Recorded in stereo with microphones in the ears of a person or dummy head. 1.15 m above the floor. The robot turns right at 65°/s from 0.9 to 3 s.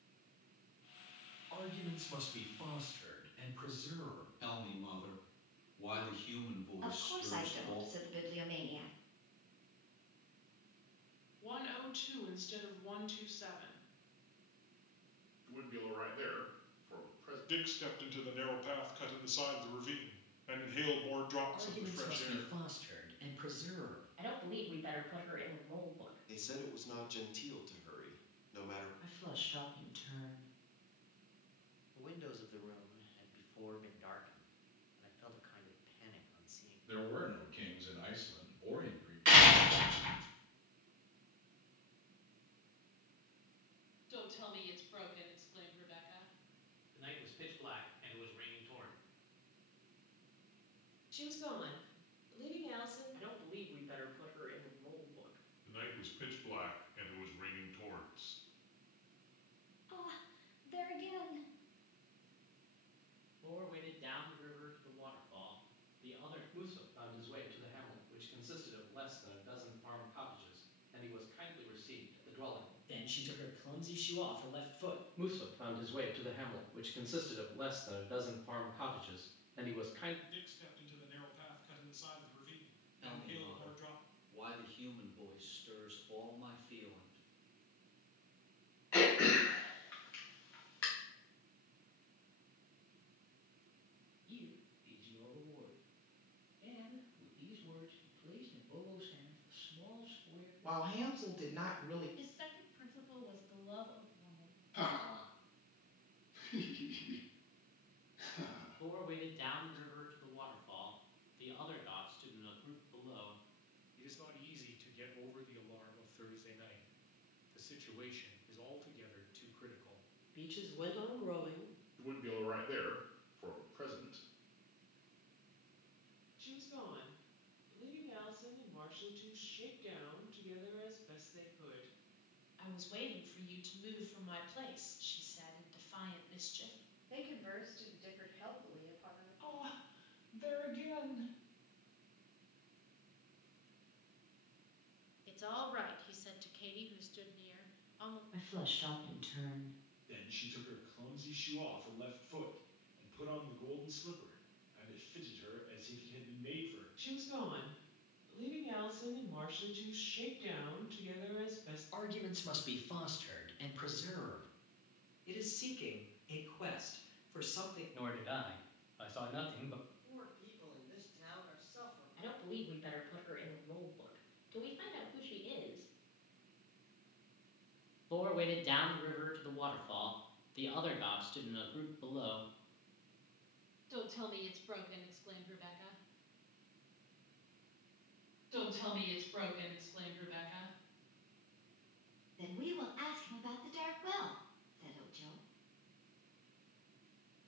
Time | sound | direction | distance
1.5 | a man speaking | 150° left | 1.3 m
4.4 | a man speaking | 65° left (ahead or behind) | 1.5 m
6.8 | a woman speaking | 70° right (ahead or behind) | 0.7 m
11.4 | a woman speaking | 35° left (ahead or behind) | 0.9 m
15.5 | a man speaking | 70° right (ahead or behind) | 1.5 m
17.5 | a man speaking | 30° left (ahead or behind) | 0.6 m
21.5 | a man speaking | 45° right (ahead or behind) | 0.6 m
24.2 | a woman speaking | 45° right (ahead or behind) | 0.8 m
26.3 | a man speaking | 40° left (ahead or behind) | 0.7 m
29.0 | a woman speaking | 70° left (ahead or behind) | 1.6 m
31.9 | a man speaking | 85° left | 0.7 m
36.9 | a man speaking | 60° right (ahead or behind) | 1.7 m
39.2 | a door slam | 70° right (ahead or behind) | 1.1 m
44.1 | a woman speaking | 35° left (ahead or behind) | 1.3 m
46.9 | a man speaking | 25° right (ahead or behind) | 1.3 m
51.1 | a woman speaking | 20° left (ahead or behind) | 1.0 m
53.1 | a woman speaking | 50° right (ahead or behind) | 1.2 m
55.6 | a man speaking | 60° left (ahead or behind) | 1.7 m
59.9 | a woman speaking | 35° left (ahead or behind) | 0.6 m
63.4 | a man speaking | 40° right (ahead or behind) | 0.7 m
66.5 | a man speaking | 45° right (ahead or behind) | 0.9 m
72.9 | a man speaking | 60° left (ahead or behind) | 1.1 m
75.2 | a man speaking | 25° right (ahead or behind) | 0.6 m
80.3 | a man speaking | 60° left (ahead or behind) | 1.4 m
83.0 | a man speaking | 40° right (ahead or behind) | 0.9 m
88.9 | throat clearing | 15° left (ahead or behind) | 0.7 m
94.3 | a man speaking | 55° right (ahead or behind) | 2.0 m
100.6 | a woman speaking | 10° right (ahead or behind) | 0.9 m
102.2 | a woman speaking | 45° left (ahead or behind) | 1.4 m
104.7 | laughter | 45° left (ahead or behind) | 1.3 m
108.8 | a man speaking | 70° left (ahead or behind) | 0.9 m
114.0 | a man speaking | 20° left (ahead or behind) | 0.7 m
120.3 | a woman speaking | 30° left (ahead or behind) | 0.6 m
122.0 | a man speaking | 20° right (ahead or behind) | 0.5 m
126.4 | a woman speaking | 85° right | 0.9 m
132.6 | a woman speaking | 40° left (ahead or behind) | 1.3 m
137.1 | a woman speaking | 50° right (ahead or behind) | 1.3 m
139.4 | a woman speaking | 40° left (ahead or behind) | 0.9 m
145.3 | a woman speaking | 50° left (ahead or behind) | 0.6 m
148.3 | a woman speaking | 10° right (ahead or behind) | 0.9 m
150.1 | a man speaking | 65° right (ahead or behind) | 1.3 m
157.0 | a woman speaking | 65° right (ahead or behind) | 1.9 m
161.9 | a man speaking | 30° left (ahead or behind) | 0.7 m
165.3 | a man speaking | 70° left (ahead or behind) | 1.1 m
167.9 | a man speaking | 5° right (ahead or behind) | 0.6 m
169.9 | a man speaking | 75° right (ahead or behind) | 1.8 m
172.2 | a woman speaking | 55° left (ahead or behind) | 1.4 m
178.1 | a man speaking | 20° left (ahead or behind) | 0.5 m
183.9 | a woman speaking | 20° right (ahead or behind) | 0.5 m
188.5 | a woman speaking | 65° right (ahead or behind) | 2.0 m
192.4 | a woman speaking | 70° right (ahead or behind) | 1.8 m